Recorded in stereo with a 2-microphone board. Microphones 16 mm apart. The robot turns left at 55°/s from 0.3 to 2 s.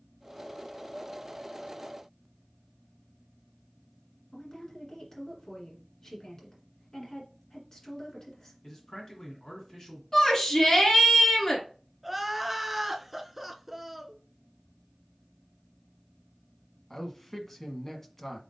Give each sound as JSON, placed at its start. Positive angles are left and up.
{"t": 4.3, "sound": "a woman speaking", "side_deg": 30, "distance_m": 1.9}
{"t": 8.6, "sound": "a man speaking", "side_deg": 35, "distance_m": 1.8}
{"t": 10.1, "sound": "a shout", "side_deg": 30, "distance_m": 1.2}
{"t": 12.0, "sound": "crying", "side_deg": -15, "distance_m": 0.5}
{"t": 16.9, "sound": "a man speaking", "side_deg": 20, "distance_m": 1.2}